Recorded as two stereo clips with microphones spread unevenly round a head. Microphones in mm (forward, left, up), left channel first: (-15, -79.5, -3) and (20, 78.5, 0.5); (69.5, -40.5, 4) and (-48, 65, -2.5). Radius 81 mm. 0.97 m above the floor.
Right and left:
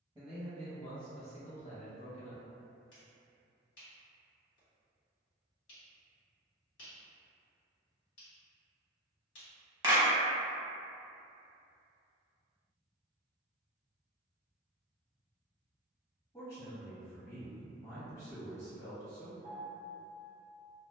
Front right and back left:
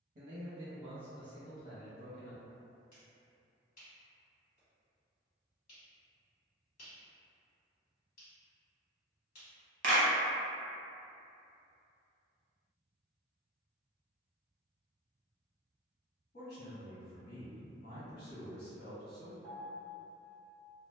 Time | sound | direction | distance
0.1 | a man speaking | 160° left | 0.7 m
2.9 | a finger snap | 90° right | 1.4 m
9.8 | a clap | 150° left | 0.7 m
16.3 | a man speaking | 30° right | 1.3 m
19.4 | a piano | 130° right | 1.1 m